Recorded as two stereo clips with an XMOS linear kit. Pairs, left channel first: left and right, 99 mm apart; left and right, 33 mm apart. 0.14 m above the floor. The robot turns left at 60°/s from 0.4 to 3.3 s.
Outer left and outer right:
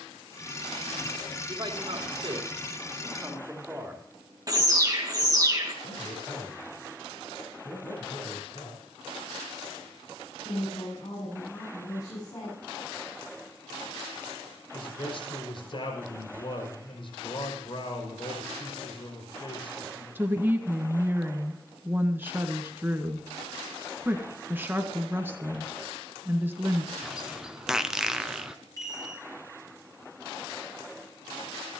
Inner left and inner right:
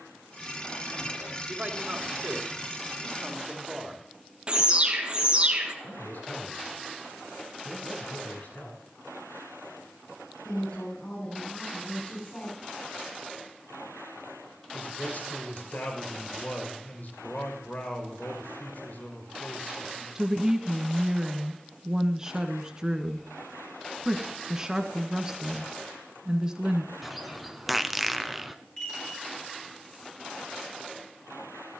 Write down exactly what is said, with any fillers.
Divide them up too. Some before. When you told all that happened, what she said. His breastplate was dabbled in blood, and his broad brow with all the pieces of a face. To the evening nearing, one the shutters drew. Quick, the sharply rustling, and this linnet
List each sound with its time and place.
1.5 s a man speaking: 55° right, 3 m; by 4.0 s 160° right, 3 m
4.5 s an alarm: 35° right (ahead or behind), 1.8 m
5.8 s a man speaking: 60° left (ahead or behind), 6 m
10.4 s a woman speaking: 40° left (ahead or behind), 8.5 m
14.7 s a man speaking: 60° left (ahead or behind), 5 m
20.1 s a woman speaking: 20° right (ahead or behind), 1.5 m
27.0 s a bird: 5° right (ahead or behind), 0.9 m
28.8 s a chime: 30° left (ahead or behind), 6.5 m